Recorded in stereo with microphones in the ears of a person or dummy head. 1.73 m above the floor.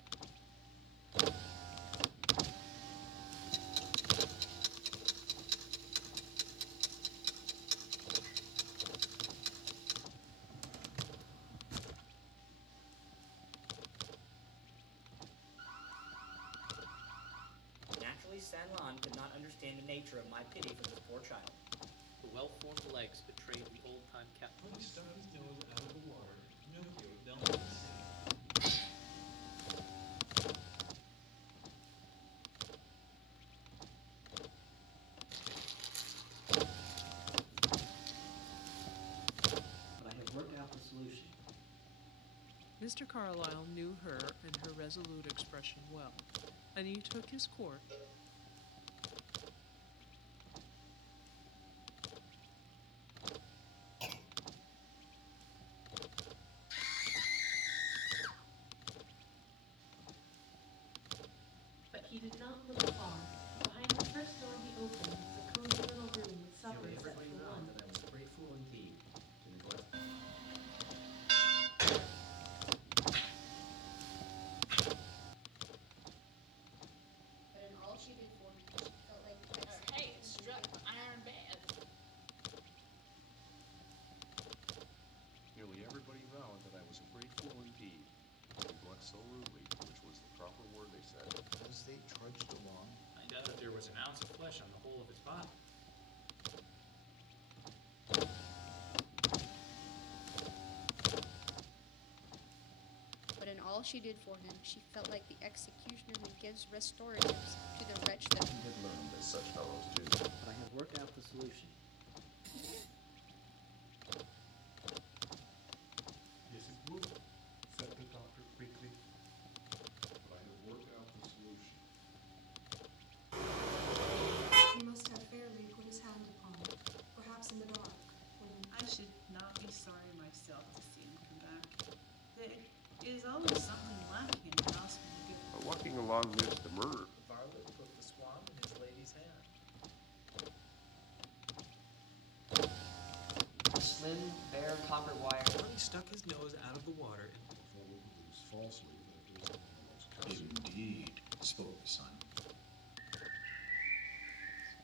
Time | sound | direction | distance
3.5 | ticking | 45° right (ahead or behind) | 6 m
10.2 | a cupboard door | 45° right (ahead or behind) | 0.7 m
15.6 | an alarm | 70° right (ahead or behind) | 5.5 m
18.0 | a man speaking | 45° right (ahead or behind) | 3 m
22.2 | a man speaking | 65° right (ahead or behind) | 1.6 m
24.6 | a man speaking | 50° right (ahead or behind) | 7 m
28.6 | a cat meowing | 65° right (ahead or behind) | 4 m
35.3 | crumpling | 60° right (ahead or behind) | 8 m
40.0 | a man speaking | 35° right (ahead or behind) | 4.5 m
42.8 | a woman speaking | 55° left (ahead or behind) | 0.5 m
47.9 | a cowbell | 50° right (ahead or behind) | 7.5 m
54.0 | a clunk | centre (ahead or behind) | 4 m
56.7 | a scream | 75° left (ahead or behind) | 2.5 m
61.9 | a woman speaking | 5° right (ahead or behind) | 10 m
66.7 | a man speaking | 65° right (ahead or behind) | 6.5 m
69.9 | a bell | 35° right (ahead or behind) | 1.6 m
71.8 | a gunshot | 15° right (ahead or behind) | 4 m
73.1 | a whoosh | 60° right (ahead or behind) | 6 m
77.5 | a woman speaking | 45° right (ahead or behind) | 10 m
79.6 | a woman speaking | 35° right (ahead or behind) | 5.5 m
85.5 | a man speaking | 5° left (ahead or behind) | 3 m
91.6 | a man speaking | 60° left (ahead or behind) | 1.9 m
93.2 | a man speaking | 90° right | 6 m
103.4 | a woman speaking | 50° left (ahead or behind) | 1.0 m
108.5 | a man speaking | 25° right (ahead or behind) | 2.5 m
110.4 | a man speaking | 50° right (ahead or behind) | 1.1 m
112.3 | a zipper | 20° right (ahead or behind) | 0.7 m
116.5 | a man speaking | 5° right (ahead or behind) | 9.5 m
120.2 | a man speaking | 40° right (ahead or behind) | 8.5 m
123.3 | a car horn | 35° right (ahead or behind) | 6 m
124.7 | a woman speaking | 85° right | 6.5 m
128.7 | a woman speaking | 65° right (ahead or behind) | 4.5 m
135.5 | a man speaking | 15° left (ahead or behind) | 0.8 m
137.2 | a man speaking | 60° left (ahead or behind) | 3 m
143.8 | a man speaking | 20° right (ahead or behind) | 4 m
145.6 | a man speaking | 80° left | 1.4 m
147.6 | a man speaking | 80° left | 2.5 m
150.3 | a man speaking | 60° right (ahead or behind) | 7.5 m
153.0 | a bird | 20° right (ahead or behind) | 2.5 m